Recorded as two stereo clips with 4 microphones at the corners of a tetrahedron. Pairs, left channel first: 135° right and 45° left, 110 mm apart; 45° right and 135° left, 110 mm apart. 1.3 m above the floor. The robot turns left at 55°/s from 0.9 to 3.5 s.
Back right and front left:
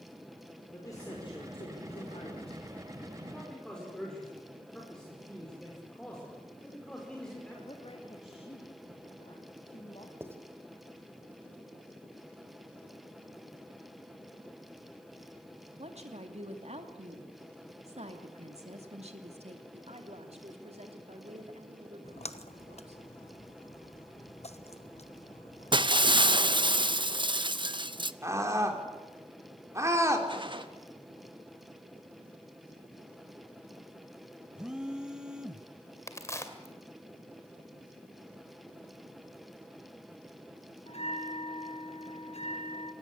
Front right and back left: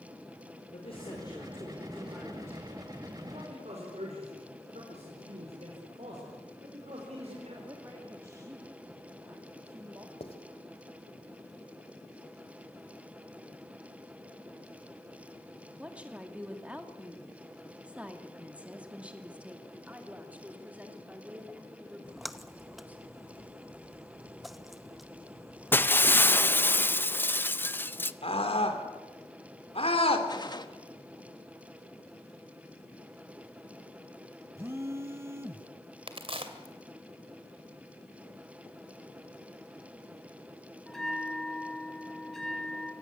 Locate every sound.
0.7 s a man speaking: 75° right, 4.5 m; by 7.5 s 140° left, 4.5 m
7.7 s a woman speaking: 165° right, 2.5 m
10.2 s writing: 20° right, 2.5 m
15.8 s a woman speaking: 55° left, 2.5 m
19.7 s a woman speaking: 60° left, 3 m
22.0 s a splash: 135° right, 1.1 m
25.7 s breaking glass: 25° left, 0.6 m
28.2 s a scream: 15° right, 3.5 m
30.3 s a gunshot: 5° left, 1.5 m
34.6 s a phone buzzing: 120° left, 1.1 m
36.1 s a crack: 165° left, 2.5 m
40.9 s a bell: 130° right, 3 m